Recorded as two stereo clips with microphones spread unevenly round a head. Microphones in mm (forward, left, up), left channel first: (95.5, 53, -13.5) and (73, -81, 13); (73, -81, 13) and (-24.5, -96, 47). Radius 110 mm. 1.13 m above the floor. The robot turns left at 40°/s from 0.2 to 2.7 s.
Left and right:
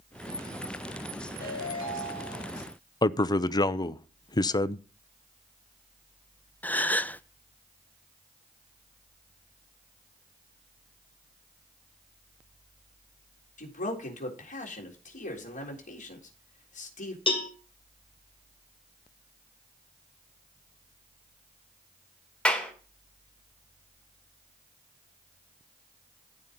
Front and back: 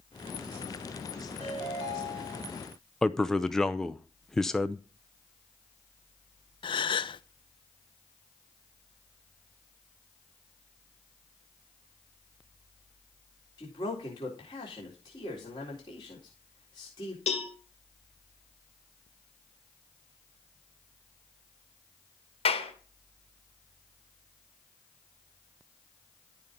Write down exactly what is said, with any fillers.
"I prefer the jungle," he said. She broke into a passion of tears and lamentations. Steve...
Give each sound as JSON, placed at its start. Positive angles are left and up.
{"t": 1.4, "sound": "a ringtone", "azimuth_deg": 95, "distance_m": 5.5}
{"t": 3.0, "sound": "a man speaking", "azimuth_deg": 65, "distance_m": 0.5}
{"t": 6.6, "sound": "a gasp", "azimuth_deg": 5, "distance_m": 0.6}
{"t": 13.6, "sound": "a man speaking", "azimuth_deg": 65, "distance_m": 3.5}
{"t": 17.3, "sound": "a cowbell", "azimuth_deg": 30, "distance_m": 3.0}
{"t": 22.4, "sound": "a clap", "azimuth_deg": 0, "distance_m": 3.5}